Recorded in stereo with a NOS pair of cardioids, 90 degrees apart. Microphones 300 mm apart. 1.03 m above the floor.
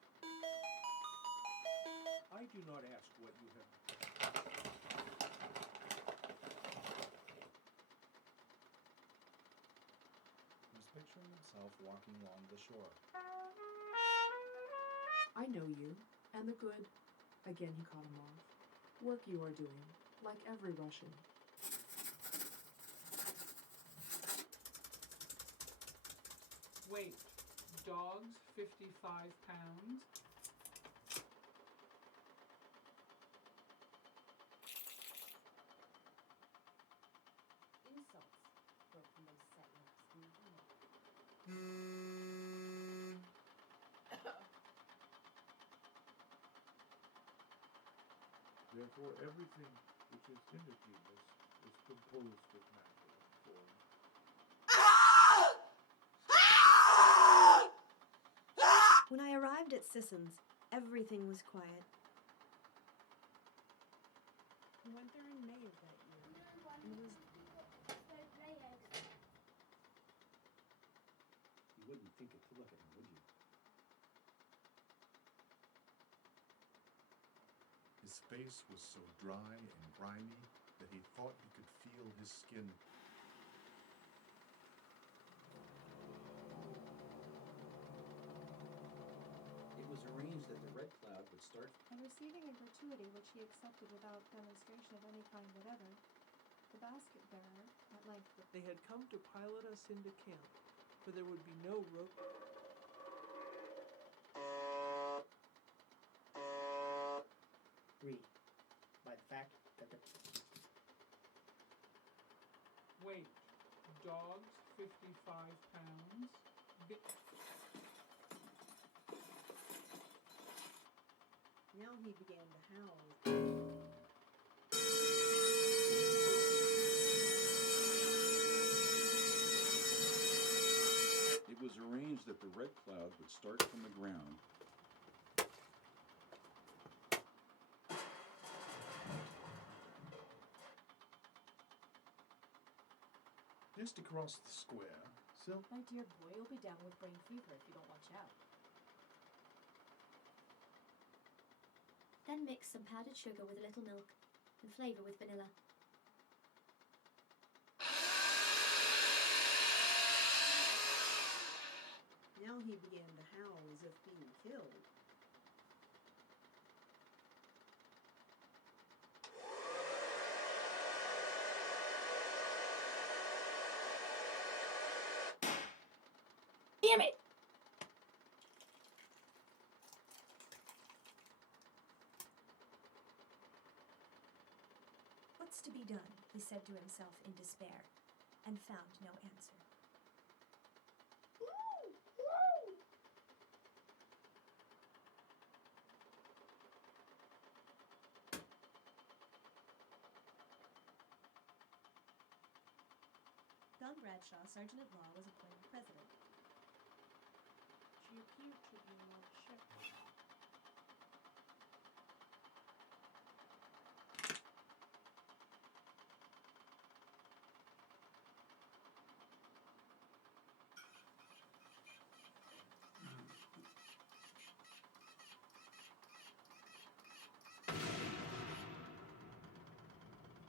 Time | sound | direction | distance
0.2 | a ringtone | 20° right | 0.7 m
2.3 | a man speaking | 10° left | 1.0 m
3.9 | crumpling | 25° right | 0.8 m
10.7 | a man speaking | 20° right | 0.7 m
13.1 | a trumpet | 60° left | 1.4 m
15.3 | a woman speaking | 45° left | 1.2 m
21.6 | writing | 25° left | 1.1 m
24.5 | typing on a keyboard | 70° left | 1.6 m
26.9 | a woman speaking | 65° left | 1.7 m
30.1 | tape being pulled | 70° left | 1.7 m
34.6 | keys jangling | 35° left | 0.6 m
37.8 | a woman speaking | 30° left | 1.5 m
41.5 | a phone buzzing | 30° left | 1.5 m
44.1 | a cough | 5° right | 0.9 m
48.7 | a man speaking | 50° left | 0.8 m
54.7 | a scream | 15° left | 0.8 m
59.1 | a woman speaking | 55° left | 0.5 m
64.8 | a woman speaking | 50° left | 0.5 m
66.2 | a child speaking | 15° right | 0.8 m
71.8 | a man speaking | 30° left | 1.1 m
78.0 | a man speaking | 55° right | 0.7 m
82.9 | singing | 65° left | 0.5 m
89.8 | a man speaking | 35° left | 1.4 m
91.9 | a woman speaking | 5° left | 1.1 m
98.5 | a woman speaking | 60° right | 0.5 m
102.2 | a dropped coin | 20° left | 1.2 m
104.3 | a buzzer | 10° left | 1.3 m
108.0 | a man speaking | 25° left | 1.2 m
110.1 | scissors | 70° left | 0.8 m
113.0 | a woman speaking | 65° left | 1.7 m
117.0 | dishes clattering | 40° left | 1.4 m
121.7 | a woman speaking | 25° right | 0.7 m
123.2 | a piano | 60° left | 0.9 m
124.7 | an alarm | 45° left | 0.7 m
131.5 | a man speaking | 5° left | 1.1 m
133.6 | hammering | straight ahead | 0.7 m
137.9 | crushing | 50° left | 1.5 m
143.8 | a man speaking | 35° left | 0.9 m
145.7 | a woman speaking | 15° left | 1.5 m
152.3 | a woman speaking | 40° left | 1.1 m
157.8 | a drill | 15° left | 1.7 m
162.4 | a woman speaking | 45° left | 0.8 m
169.2 | a hair dryer | 10° left | 1.4 m
175.4 | a gunshot | 25° left | 0.5 m
176.8 | a shout | 20° right | 0.7 m
178.4 | crushing | 15° left | 1.0 m
185.4 | a woman speaking | 50° right | 0.7 m
191.4 | a bird | 55° left | 1.5 m
198.3 | a door slam | 30° left | 1.2 m
203.8 | a woman speaking | 45° right | 0.8 m
208.0 | a woman speaking | 65° left | 1.3 m
209.7 | a guitar | 65° left | 1.7 m
214.1 | a crack | 50° left | 1.0 m
220.8 | a bird | 30° left | 1.5 m
227.7 | an explosion | 60° left | 1.4 m